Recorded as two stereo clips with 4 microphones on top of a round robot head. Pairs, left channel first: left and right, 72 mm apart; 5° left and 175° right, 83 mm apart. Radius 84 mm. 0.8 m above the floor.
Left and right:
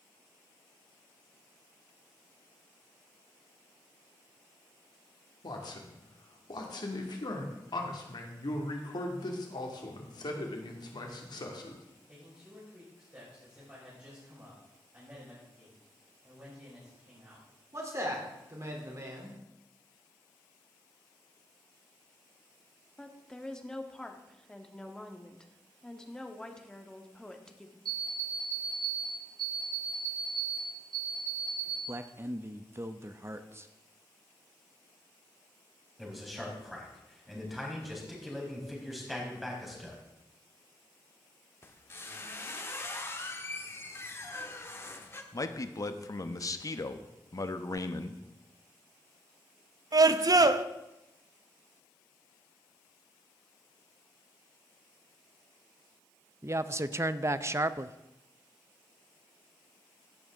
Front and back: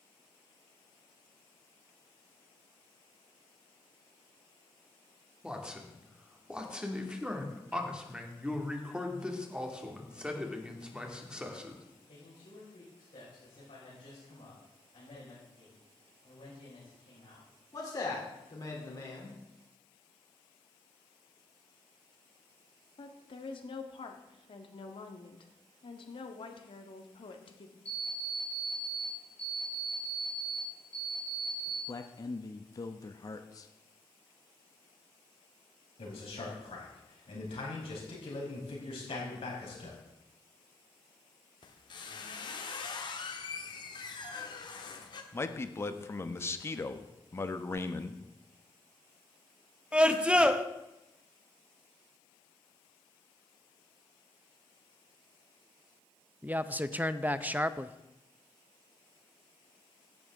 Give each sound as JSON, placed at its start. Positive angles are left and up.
{"t": 5.4, "sound": "a man speaking", "azimuth_deg": 105, "distance_m": 2.5}
{"t": 12.1, "sound": "a man speaking", "azimuth_deg": -30, "distance_m": 5.0}
{"t": 17.7, "sound": "a man speaking", "azimuth_deg": -45, "distance_m": 3.0}
{"t": 23.0, "sound": "a woman speaking", "azimuth_deg": 10, "distance_m": 1.8}
{"t": 27.9, "sound": "an alarm clock", "azimuth_deg": -75, "distance_m": 7.0}
{"t": 31.9, "sound": "a man speaking", "azimuth_deg": -40, "distance_m": 0.8}
{"t": 36.0, "sound": "a man speaking", "azimuth_deg": 0, "distance_m": 5.0}
{"t": 41.6, "sound": "a squeak", "azimuth_deg": 35, "distance_m": 1.5}
{"t": 45.3, "sound": "a man speaking", "azimuth_deg": 60, "distance_m": 1.1}
{"t": 49.9, "sound": "a scream", "azimuth_deg": -100, "distance_m": 0.9}
{"t": 56.4, "sound": "a woman speaking", "azimuth_deg": -115, "distance_m": 0.6}